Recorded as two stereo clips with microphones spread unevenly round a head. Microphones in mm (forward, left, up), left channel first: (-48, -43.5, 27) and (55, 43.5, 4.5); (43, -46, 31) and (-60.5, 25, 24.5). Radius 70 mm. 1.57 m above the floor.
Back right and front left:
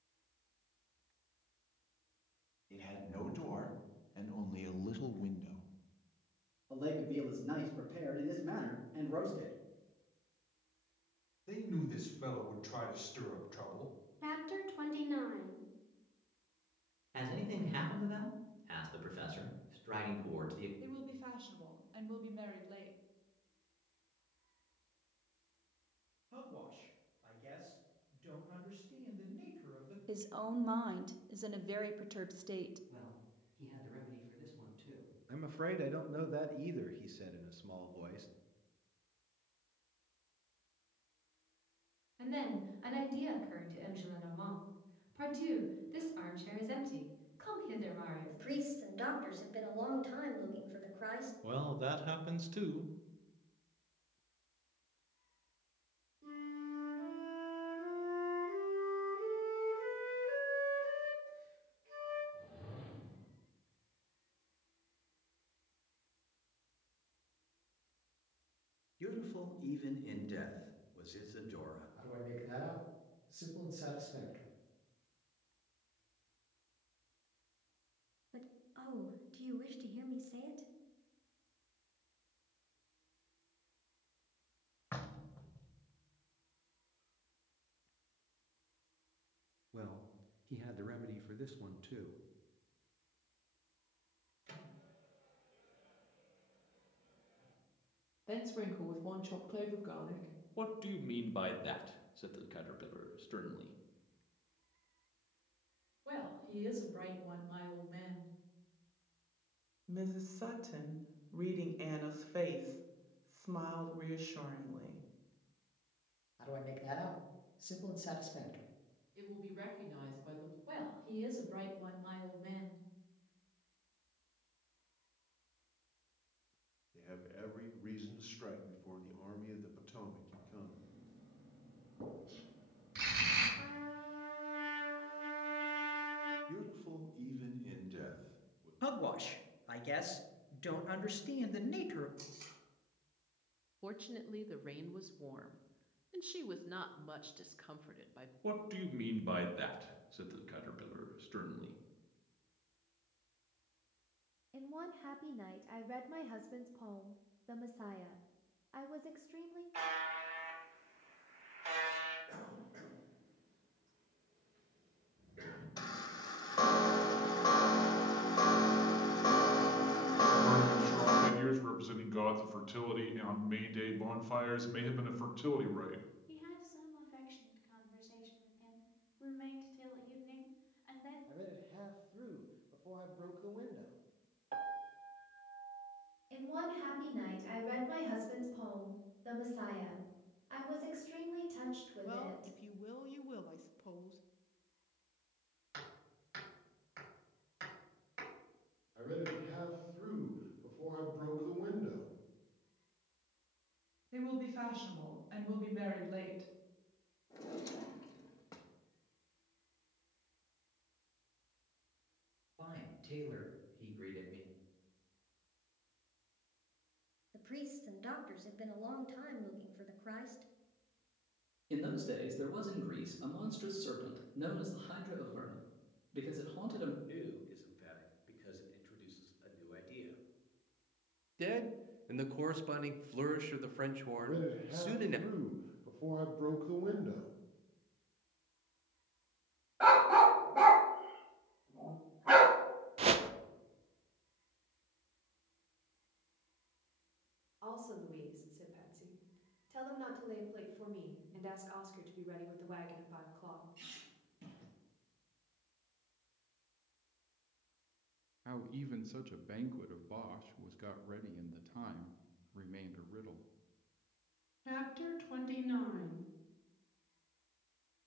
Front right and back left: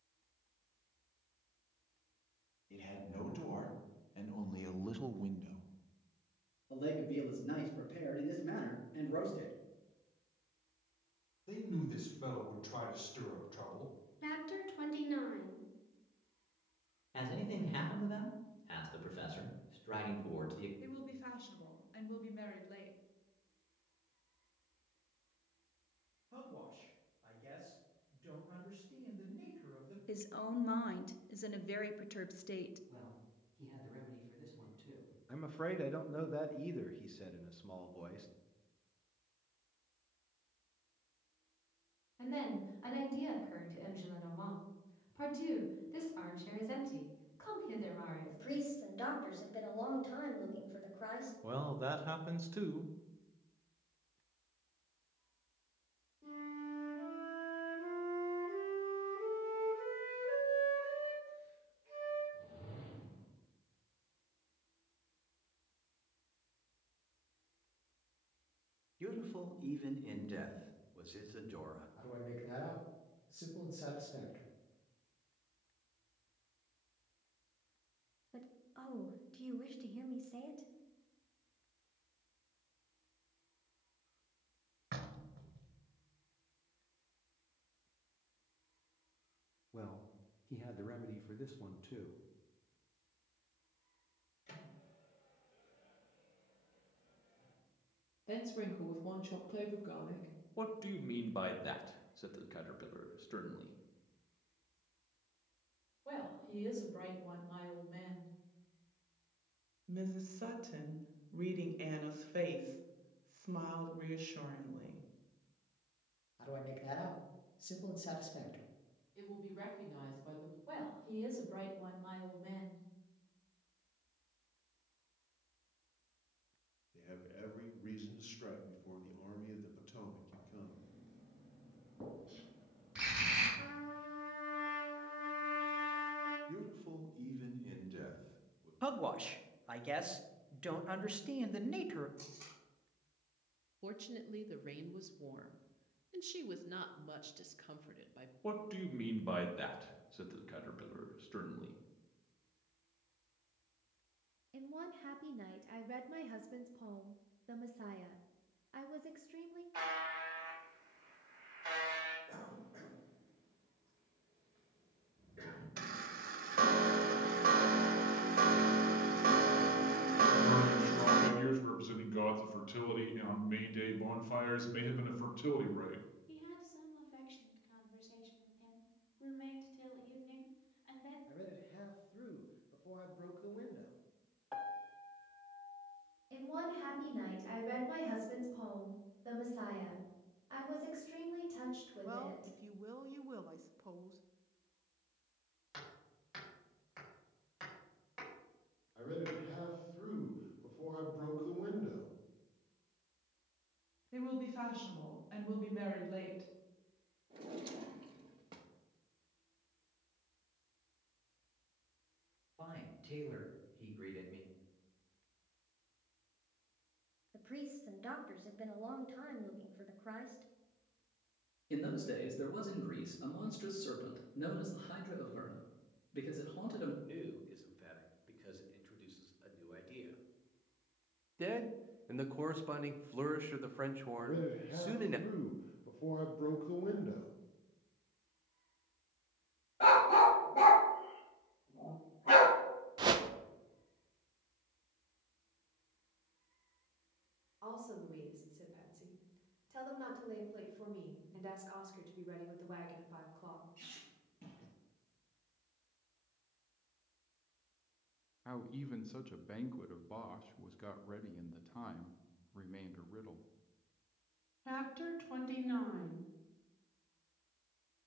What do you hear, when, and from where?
2.7 s a man speaking: 65° right, 3.5 m; by 5.6 s 165° left, 0.9 m
6.7 s a man speaking: 40° right, 2 m
11.5 s a man speaking: 85° right, 3 m
14.2 s a woman speaking: 35° right, 2.5 m
17.1 s a man speaking: 15° left, 2.5 m
20.8 s a woman speaking: 20° right, 1.6 m
26.3 s a man speaking: 80° left, 2.5 m
30.1 s a woman speaking: 25° right, 0.7 m
32.9 s a man speaking: 80° left, 4.5 m
35.3 s a man speaking: 50° left, 0.7 m
42.2 s a woman speaking: 40° left, 4 m
48.3 s a woman speaking: 30° left, 3.5 m
51.4 s a man speaking: 75° left, 0.9 m
56.2 s a flute: 75° left, 4 m
62.3 s a whoosh: 55° right, 3 m
69.0 s a man speaking: 135° right, 1.5 m
72.0 s a man speaking: 40° left, 1.9 m
78.3 s a woman speaking: 50° left, 1.3 m
84.9 s knocking: 145° left, 1.1 m
89.7 s a man speaking: 35° left, 0.7 m
94.5 s a microwave: 5° left, 2.5 m
98.3 s a woman speaking: 65° right, 1.3 m
100.6 s a man speaking: 95° right, 1.1 m
106.0 s a woman speaking: 50° left, 5.5 m
109.9 s a woman speaking: 110° left, 1.5 m
116.4 s a man speaking: 85° right, 2.5 m
119.2 s a woman speaking: 45° left, 3 m
120.7 s a woman speaking: 70° left, 5.5 m
126.9 s a man speaking: 60° right, 1.7 m
130.3 s writing: 60° left, 5 m
133.6 s a trumpet: 10° right, 2 m
136.5 s a man speaking: 95° left, 1.5 m
138.8 s a man speaking: 135° right, 1.1 m
142.2 s tape being pulled: 70° left, 3.5 m
143.8 s a woman speaking: 130° left, 0.7 m
148.4 s a man speaking: 50° left, 1.6 m
154.5 s a woman speaking: 115° left, 0.6 m
159.7 s a buzzer: 85° left, 2.5 m
162.3 s a cough: 75° left, 4 m
165.8 s a chime: 155° left, 1.1 m
170.3 s a man speaking: 55° right, 1.6 m
176.3 s a woman speaking: 70° right, 3 m
181.3 s a man speaking: 20° right, 0.9 m
184.5 s a piano: 55° left, 1.2 m
186.3 s a woman speaking: 85° left, 3 m
192.0 s a woman speaking: 145° right, 0.7 m
195.7 s hammering: 55° left, 4.5 m
198.9 s a man speaking: 50° left, 4.5 m
204.1 s a woman speaking: 50° left, 2.5 m
207.3 s a drawer: straight behind, 1.0 m
212.6 s a man speaking: 65° left, 5 m
217.3 s a woman speaking: 65° left, 1.5 m
221.7 s a man speaking: 5° right, 2.0 m
227.0 s a man speaking: 130° right, 1.9 m
231.4 s a man speaking: 70° left, 0.7 m
234.2 s a man speaking: 5° left, 1.0 m
239.8 s a dog barking: 50° right, 1.9 m
243.0 s a whoosh: 85° left, 0.5 m
247.6 s a woman speaking: 85° left, 2.5 m
253.8 s a squeak: 45° left, 5 m
258.4 s a man speaking: 50° left, 0.6 m
264.6 s a woman speaking: 110° right, 3 m